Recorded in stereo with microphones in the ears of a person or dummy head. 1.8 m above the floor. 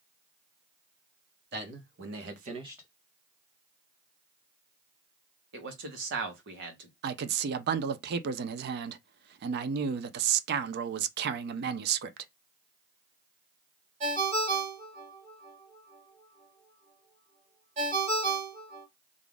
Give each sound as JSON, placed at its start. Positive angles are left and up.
{"t": 1.5, "sound": "a man speaking", "side_deg": -65, "distance_m": 1.7}
{"t": 5.5, "sound": "a man speaking", "side_deg": -65, "distance_m": 1.0}
{"t": 7.0, "sound": "a man speaking", "side_deg": -60, "distance_m": 0.5}
{"t": 14.0, "sound": "a ringtone", "side_deg": -40, "distance_m": 2.5}